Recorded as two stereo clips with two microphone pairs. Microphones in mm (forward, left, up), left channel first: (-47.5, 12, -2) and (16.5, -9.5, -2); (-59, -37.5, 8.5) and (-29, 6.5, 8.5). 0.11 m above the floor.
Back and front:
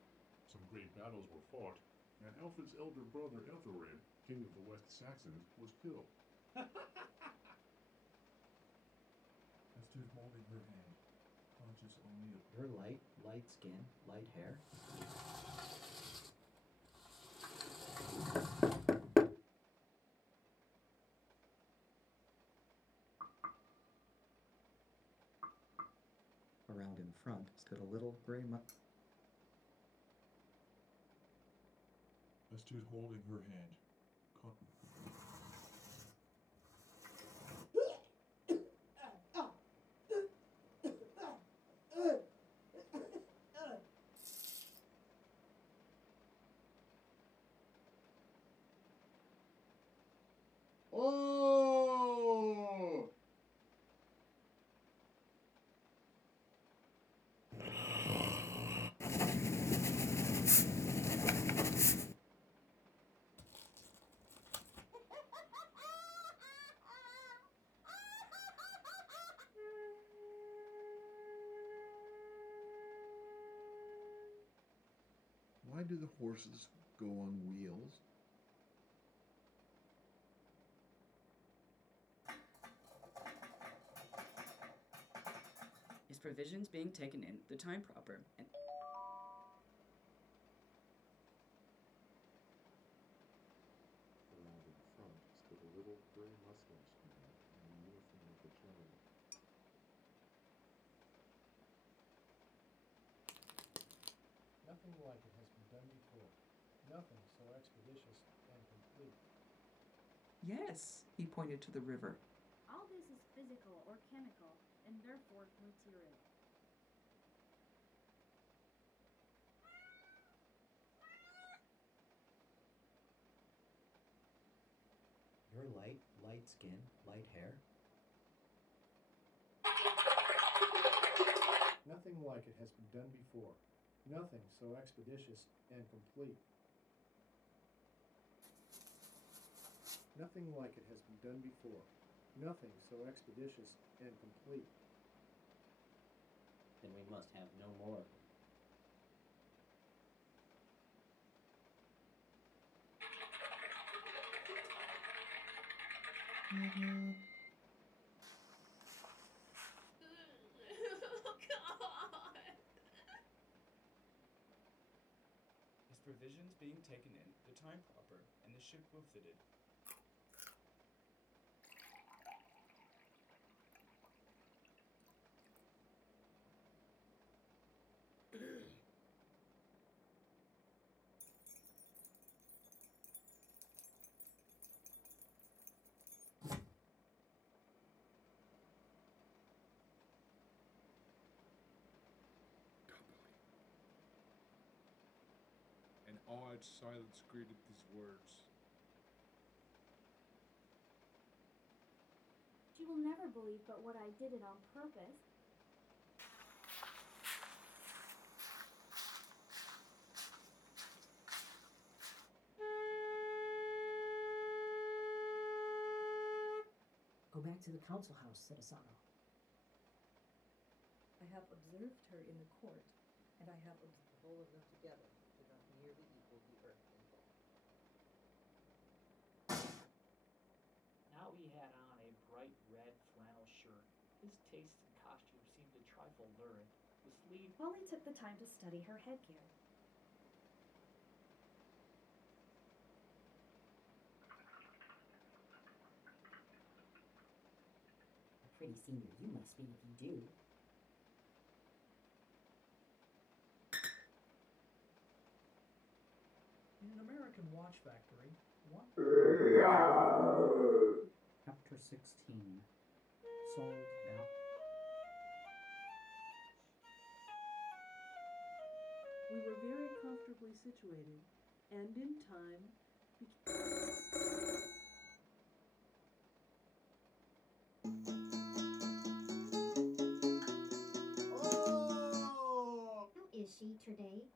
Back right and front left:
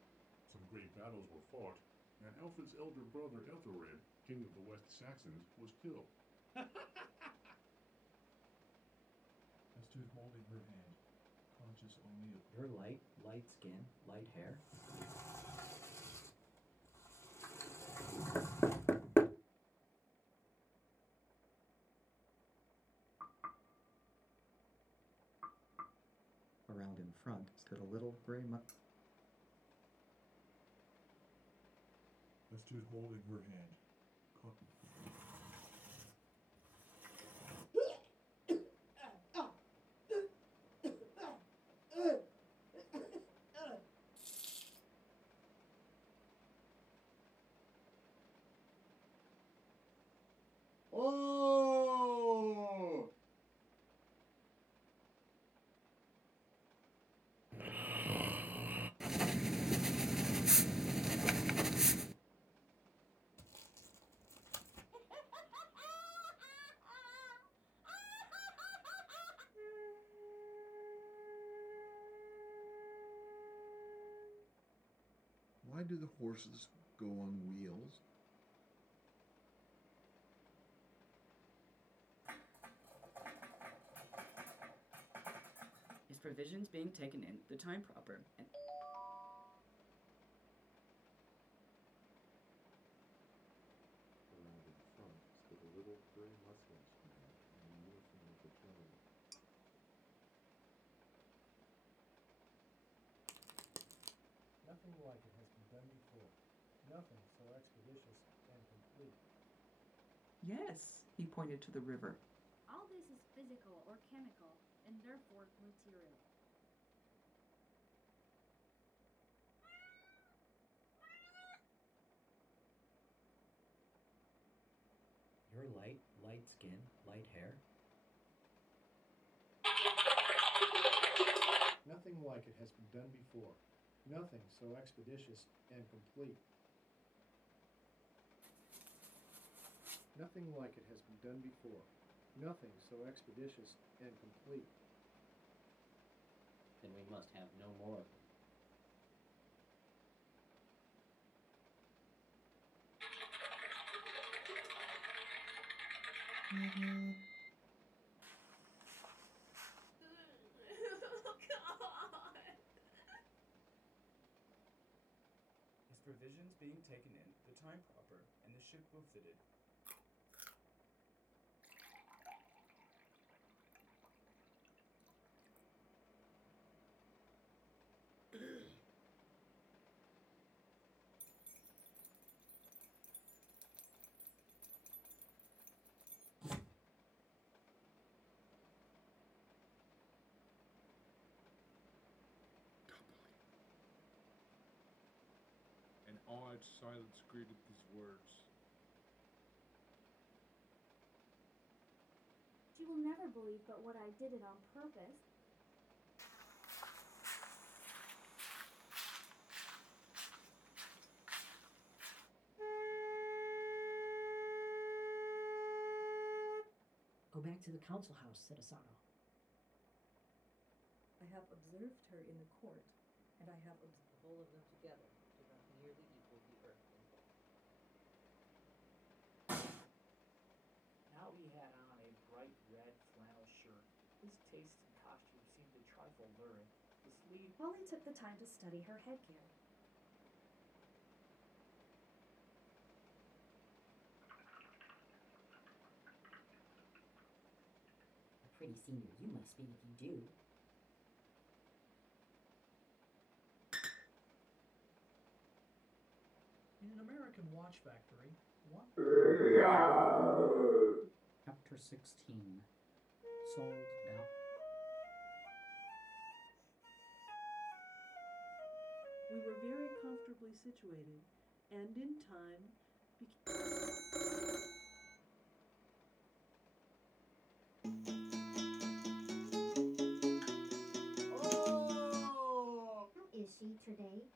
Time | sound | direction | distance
0.5 | a man speaking | 65° left | 3.5 m
6.5 | laughter | 45° right | 2 m
9.8 | a man speaking | 65° right | 3.5 m
12.5 | a man speaking | 70° right | 2.5 m
14.5 | a sliding door | 105° right | 1.5 m
18.4 | knocking | 110° right | 1.5 m
23.2 | knocking | straight ahead | 2.5 m
26.7 | a man speaking | 130° right | 1.2 m
28.7 | cutlery clinking | 15° right | 3.5 m
32.5 | a man speaking | 75° left | 2.5 m
34.6 | a sliding door | 5° left | 2 m
37.7 | a shout | 60° right | 2.5 m
44.2 | a dropped coin | 50° right | 1.7 m
50.9 | a shout | 55° left | 1.6 m
57.5 | snoring | 10° left | 0.5 m
59.0 | writing | 140° left | 0.5 m
63.4 | sawing | 145° right | 1.3 m
64.9 | laughter | 10° right | 4 m
69.5 | a flute | 30° left | 2 m
75.6 | a man speaking | 75° right | 1.3 m
82.2 | dishes clattering | 5° left | 4 m
86.1 | a man speaking | 55° left | 1.2 m
88.5 | a ringtone | 60° right | 0.9 m
94.3 | a man speaking | 100° right | 1.9 m
99.3 | dishes clattering | 45° right | 0.9 m
103.3 | a crack | 50° left | 0.6 m
104.6 | a man speaking | 60° left | 3.5 m
110.4 | a woman speaking | 115° right | 1.5 m
112.7 | a woman speaking | 115° left | 1.2 m
119.6 | a cat meowing | 70° right | 2.5 m
125.5 | a man speaking | 165° right | 1.8 m
129.6 | typing on a keyboard | 50° right | 0.7 m
131.8 | a man speaking | 55° right | 3 m
138.4 | footsteps | 5° right | 3 m
140.2 | a man speaking | 10° left | 1.6 m
146.8 | a man speaking | 15° left | 2.5 m
153.0 | typing on a keyboard | 40° right | 1.9 m
156.5 | a phone buzzing | 60° left | 1.0 m
158.2 | footsteps | straight ahead | 1.2 m
160.0 | crying | 65° left | 2.5 m
165.9 | a man speaking | 70° left | 2.5 m
169.8 | chewing | 20° left | 0.9 m
171.6 | a splash | 105° left | 1.1 m
178.3 | a cough | 110° left | 1.4 m
181.2 | keys jangling | straight ahead | 1.4 m
186.4 | tearing paper | 20° right | 2.5 m
192.9 | whispering | 25° right | 1.3 m
196.1 | a man speaking | 110° right | 1.2 m
202.8 | a woman speaking | 40° left | 2.5 m
206.2 | footsteps | 145° right | 1.1 m
212.6 | a flute | 60° left | 1.3 m
217.3 | a man speaking | 15° right | 3 m
221.2 | a woman speaking | 40° left | 2.5 m
224.1 | a man speaking | straight ahead | 4 m
229.5 | a gunshot | 5° left | 3.5 m
231.1 | a man speaking | 55° left | 3 m
237.6 | a woman speaking | 40° left | 2.5 m
244.2 | keys jangling | 25° right | 3 m
248.4 | a woman speaking | 165° right | 2 m
253.7 | a clink | 10° left | 0.7 m
256.8 | a man speaking | 135° left | 1.7 m
259.0 | a scream | 10° right | 3 m
261.5 | a man speaking | 30° right | 1.8 m
263.2 | a flute | 120° right | 0.8 m
269.3 | a woman speaking | 120° left | 1.4 m
273.5 | a phone ringing | 165° left | 1.0 m
277.8 | a guitar | 40° right | 0.8 m
281.3 | a shout | straight ahead | 4 m
283.1 | a woman speaking | 70° left | 2 m